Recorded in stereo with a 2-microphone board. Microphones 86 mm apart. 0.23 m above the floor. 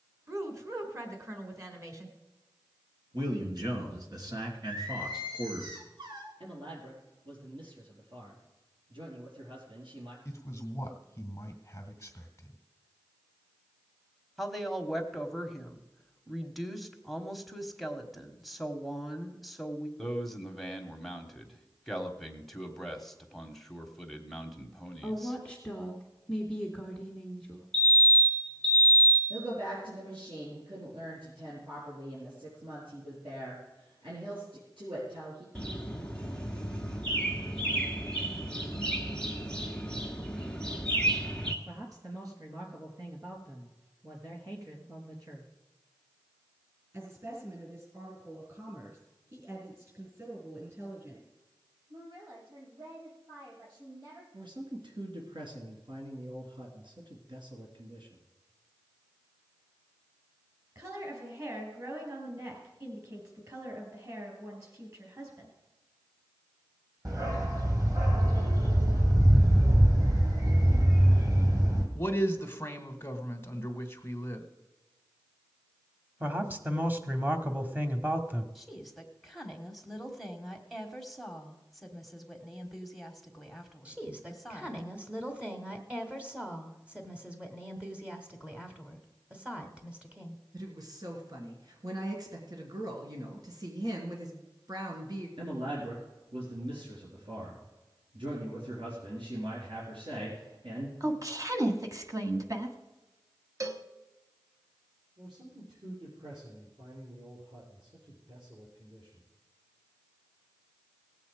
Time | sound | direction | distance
0.3 | a woman speaking | 40° right (ahead or behind) | 1.9 m
3.1 | a man speaking | 50° right (ahead or behind) | 3 m
4.6 | singing | 55° right (ahead or behind) | 2.5 m
6.4 | a man speaking | 75° right (ahead or behind) | 4 m
10.2 | a man speaking | 30° left (ahead or behind) | 2 m
14.4 | a woman speaking | centre (ahead or behind) | 1.1 m
20.0 | a man speaking | 5° left (ahead or behind) | 1.2 m
25.0 | a woman speaking | centre (ahead or behind) | 1.9 m
27.7 | a fire alarm | 60° right (ahead or behind) | 4 m
29.3 | a woman speaking | 70° right (ahead or behind) | 4.5 m
35.5 | a bird | 10° left (ahead or behind) | 1.4 m
41.6 | a man speaking | 45° right (ahead or behind) | 3.5 m
46.9 | a woman speaking | 40° right (ahead or behind) | 5 m
51.9 | a woman speaking | 50° right (ahead or behind) | 8 m
54.3 | a man speaking | 65° right (ahead or behind) | 2.5 m
60.8 | a woman speaking | 45° right (ahead or behind) | 4 m
67.0 | a dog barking | 45° right (ahead or behind) | 2.5 m
72.0 | a man speaking | 30° left (ahead or behind) | 1.3 m
76.2 | a man speaking | 20° right (ahead or behind) | 1.1 m
78.5 | a woman speaking | centre (ahead or behind) | 1.4 m
83.8 | a woman speaking | 15° right (ahead or behind) | 1.2 m
90.5 | a woman speaking | 50° right (ahead or behind) | 2.5 m
95.4 | a man speaking | 70° right (ahead or behind) | 3.5 m
101.0 | a woman speaking | 45° right (ahead or behind) | 1.5 m
103.6 | a cowbell | 40° right (ahead or behind) | 0.9 m
105.2 | a man speaking | 65° right (ahead or behind) | 4.5 m